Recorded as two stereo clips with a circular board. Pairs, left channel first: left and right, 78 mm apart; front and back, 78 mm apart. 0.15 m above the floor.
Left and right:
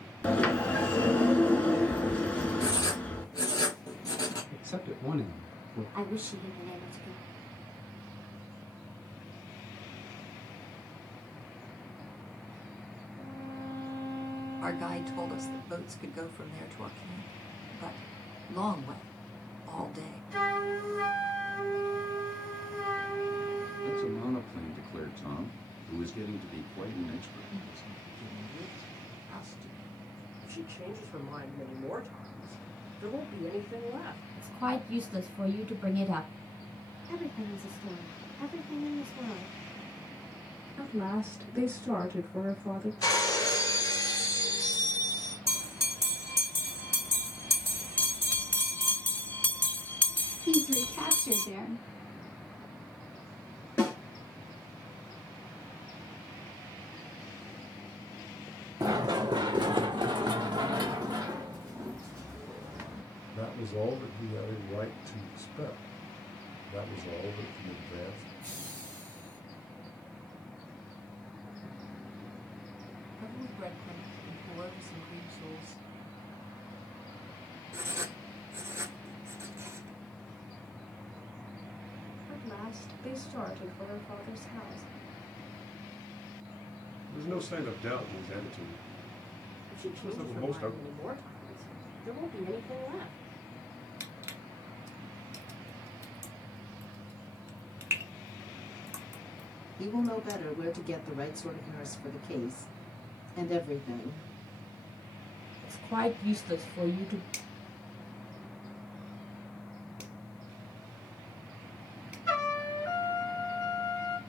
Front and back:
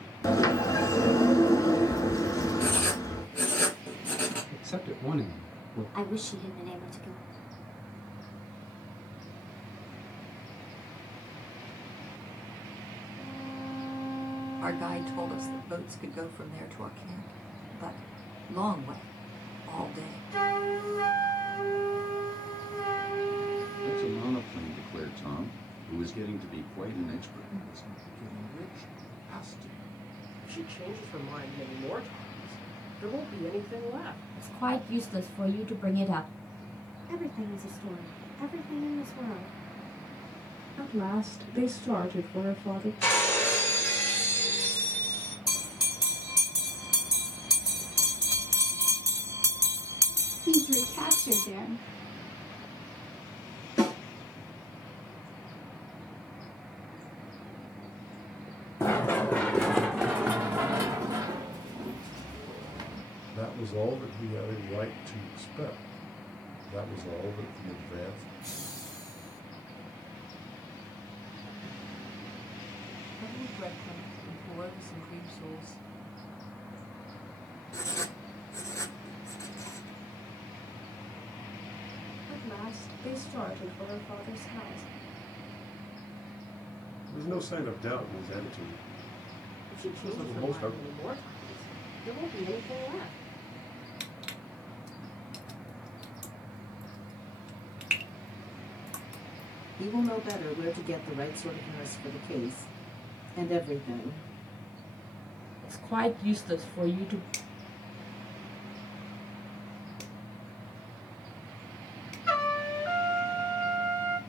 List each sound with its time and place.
0.2 s a sliding door: 25° left, 0.8 m
2.6 s writing: 60° left, 2 m
4.5 s a man speaking: 115° right, 1.5 m
5.9 s a woman speaking: 75° right, 1.3 m
13.2 s a violin: 25° left, 2.5 m
14.6 s a woman speaking: 175° left, 1.0 m
20.3 s a flute: 10° left, 1.6 m
23.8 s a man speaking: 50° left, 1.5 m
27.5 s a woman speaking: 95° right, 1.1 m
30.4 s a woman speaking: 115° right, 1.4 m
34.4 s a woman speaking: 35° right, 1.4 m
37.1 s a woman speaking: 145° right, 1.4 m
40.8 s a woman speaking: 140° right, 2.5 m
43.0 s breaking glass: 60° left, 1.3 m
45.5 s a bell: 30° left, 2 m
48.0 s a bell: 150° left, 0.6 m
50.5 s a woman speaking: 35° left, 1.6 m
53.8 s a snare drum: 35° left, 2.5 m
58.8 s running footsteps: 55° right, 0.8 m; by 63.0 s 150° right, 1.9 m
63.3 s a man speaking: 60° left, 1.6 m
68.4 s laughter: 25° left, 3 m
73.2 s a woman speaking: 60° right, 1.8 m
77.7 s writing: 40° right, 0.6 m
82.3 s a woman speaking: 20° left, 1.8 m
87.1 s a man speaking: 10° left, 1.9 m
89.7 s a woman speaking: 40° right, 1.1 m
94.0 s crushing: 110° right, 0.9 m
99.8 s a woman speaking: 25° left, 1.2 m
105.6 s a woman speaking: 105° right, 1.6 m
107.3 s a finger snap: 65° right, 1.1 m
112.3 s a trumpet: 60° left, 2 m